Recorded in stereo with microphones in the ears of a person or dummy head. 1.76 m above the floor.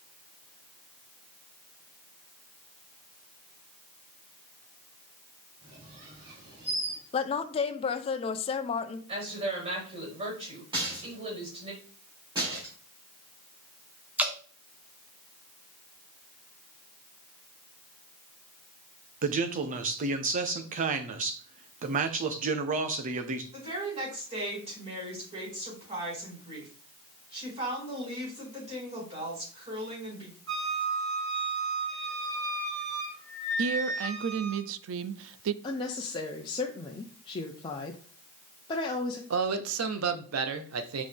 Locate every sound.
5.6 s a squeak: 45° right (ahead or behind), 2.5 m
7.1 s a woman speaking: 35° left (ahead or behind), 0.8 m
9.1 s a woman speaking: 35° right (ahead or behind), 4.5 m
10.7 s a rattle: 25° right (ahead or behind), 3.5 m
14.2 s dripping: 10° right (ahead or behind), 1.0 m
19.2 s a man speaking: 40° right (ahead or behind), 0.9 m
23.5 s a woman speaking: 30° right (ahead or behind), 4.5 m
30.5 s a flute: 15° left (ahead or behind), 3.5 m
33.6 s a woman speaking: 70° right (ahead or behind), 0.6 m
35.6 s a woman speaking: 30° left (ahead or behind), 0.8 m
39.3 s a man speaking: 85° right, 0.9 m